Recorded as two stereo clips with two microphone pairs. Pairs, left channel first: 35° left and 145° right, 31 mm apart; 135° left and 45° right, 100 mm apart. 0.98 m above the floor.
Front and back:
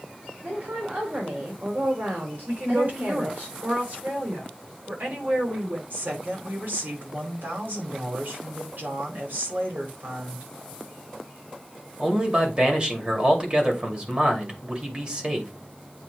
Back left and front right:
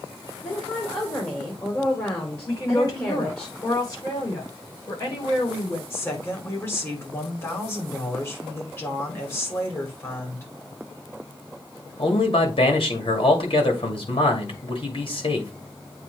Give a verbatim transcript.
Then climb over me, or go around. We can go to Europe, or Australia, or anywhere we wish. Second, we received one thousand dollars from the John F. Slater Fund. Only by banishing her altogether from his mind would he be safe.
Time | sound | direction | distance
0.4 | a woman speaking | 160° right | 2.5 m
2.5 | a woman speaking | 175° right | 4 m
5.9 | a woman speaking | 160° right | 3 m
12.0 | a man speaking | 155° left | 2.5 m